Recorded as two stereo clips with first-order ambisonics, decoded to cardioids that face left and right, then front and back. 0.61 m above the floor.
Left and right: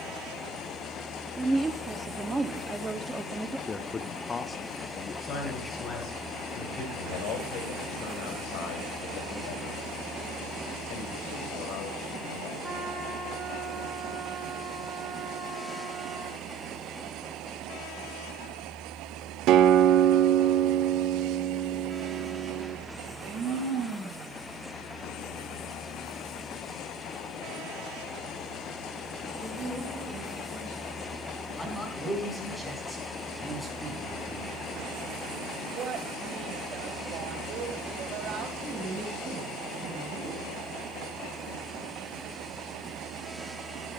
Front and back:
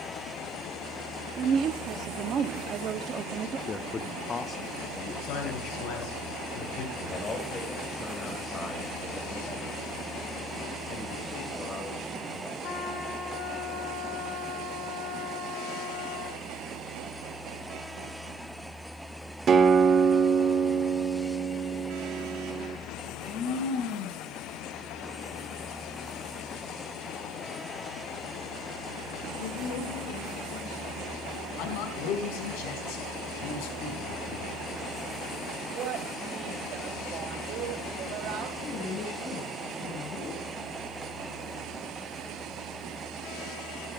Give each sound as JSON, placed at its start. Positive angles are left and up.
{"t": 1.4, "sound": "a woman speaking", "azimuth_deg": -160, "distance_m": 0.8}
{"t": 3.7, "sound": "a man speaking", "azimuth_deg": 45, "distance_m": 0.6}
{"t": 5.2, "sound": "a man speaking", "azimuth_deg": 30, "distance_m": 7.5}
{"t": 7.0, "sound": "a man speaking", "azimuth_deg": 75, "distance_m": 3.0}
{"t": 12.6, "sound": "a trumpet", "azimuth_deg": 5, "distance_m": 8.0}
{"t": 19.5, "sound": "a guitar", "azimuth_deg": -120, "distance_m": 1.1}
{"t": 23.1, "sound": "a blender", "azimuth_deg": 5, "distance_m": 9.5}
{"t": 29.4, "sound": "a woman speaking", "azimuth_deg": -5, "distance_m": 6.5}
{"t": 31.6, "sound": "a man speaking", "azimuth_deg": 5, "distance_m": 5.0}
{"t": 35.7, "sound": "a woman speaking", "azimuth_deg": -140, "distance_m": 3.0}
{"t": 38.6, "sound": "a woman speaking", "azimuth_deg": -5, "distance_m": 9.0}